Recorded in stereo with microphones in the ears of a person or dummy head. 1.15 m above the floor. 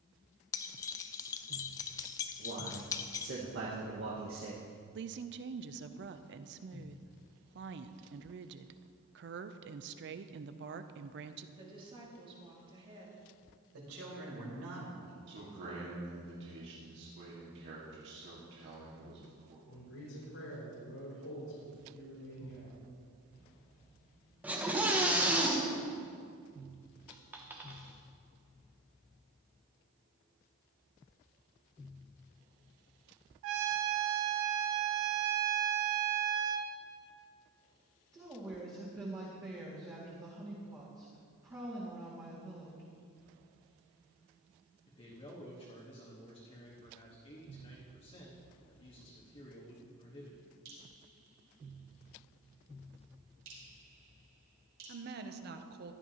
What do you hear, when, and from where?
0.5 s keys jangling: 20° left (ahead or behind), 0.5 m
2.4 s a man speaking: 60° right (ahead or behind), 1.6 m
5.0 s a woman speaking: 50° right (ahead or behind), 0.6 m
11.6 s a woman speaking: 30° right (ahead or behind), 3 m
13.7 s a man speaking: 80° right, 4.5 m
15.3 s a man speaking: 65° right (ahead or behind), 2.0 m
19.7 s a man speaking: 85° left, 4 m
24.4 s a scream: 5° right (ahead or behind), 1.3 m
27.1 s a dropped coin: 5° right (ahead or behind), 0.7 m
33.4 s a trumpet: 65° right (ahead or behind), 0.7 m
38.1 s a woman speaking: 15° right (ahead or behind), 2 m
44.9 s a man speaking: 30° left (ahead or behind), 1.4 m
50.6 s dripping: 65° right (ahead or behind), 3.5 m
54.9 s a woman speaking: 50° right (ahead or behind), 0.8 m